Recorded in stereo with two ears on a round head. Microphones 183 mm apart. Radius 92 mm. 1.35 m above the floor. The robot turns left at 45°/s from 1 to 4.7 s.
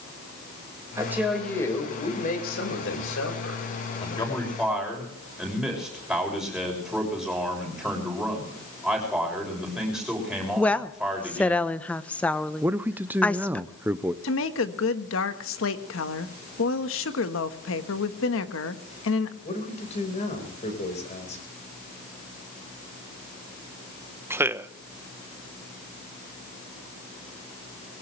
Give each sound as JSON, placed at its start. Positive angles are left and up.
{"t": 1.0, "sound": "a woman speaking", "azimuth_deg": -165, "distance_m": 5.0}
{"t": 4.0, "sound": "a man speaking", "azimuth_deg": 30, "distance_m": 6.5}
{"t": 10.6, "sound": "a woman speaking", "side_deg": 5, "distance_m": 0.9}
{"t": 12.6, "sound": "a man speaking", "side_deg": -10, "distance_m": 0.7}
{"t": 14.2, "sound": "a woman speaking", "side_deg": 65, "distance_m": 1.5}
{"t": 19.4, "sound": "a man speaking", "side_deg": 35, "distance_m": 5.0}
{"t": 24.3, "sound": "a man speaking", "side_deg": -10, "distance_m": 0.8}